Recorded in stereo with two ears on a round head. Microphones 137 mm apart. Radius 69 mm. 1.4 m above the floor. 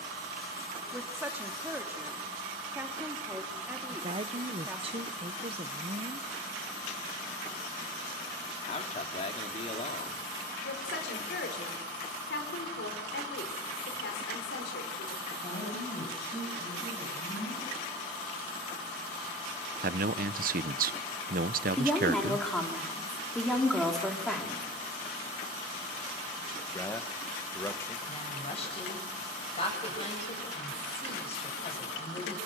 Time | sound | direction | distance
0.9 | a woman speaking | 10° right (ahead or behind) | 2.5 m
3.9 | a woman speaking | 40° right (ahead or behind) | 1.1 m
8.7 | a man speaking | 40° left (ahead or behind) | 2.5 m
10.7 | a woman speaking | 80° left | 5 m
15.3 | a woman speaking | 25° left (ahead or behind) | 9.5 m
19.8 | a man speaking | 60° right (ahead or behind) | 0.9 m
21.8 | a woman speaking | centre (ahead or behind) | 4 m
26.7 | a man speaking | 15° left (ahead or behind) | 1.6 m
28.1 | a woman speaking | 40° left (ahead or behind) | 8 m